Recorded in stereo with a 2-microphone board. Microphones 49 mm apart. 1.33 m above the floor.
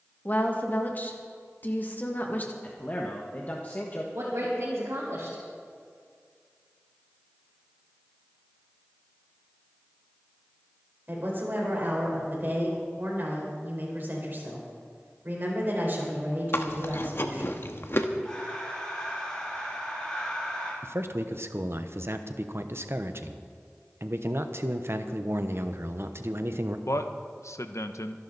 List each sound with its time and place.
0.2 s a woman speaking: 35° left (ahead or behind), 2 m
2.6 s a man speaking: 35° left (ahead or behind), 1.3 m
4.1 s a woman speaking: 65° right (ahead or behind), 4 m
11.1 s a woman speaking: 45° right (ahead or behind), 4.5 m
16.5 s chewing: 50° left (ahead or behind), 1.0 m
18.2 s breathing: 15° left (ahead or behind), 5 m
20.8 s a man speaking: 55° right (ahead or behind), 1.0 m
26.9 s a man speaking: 85° left, 1.0 m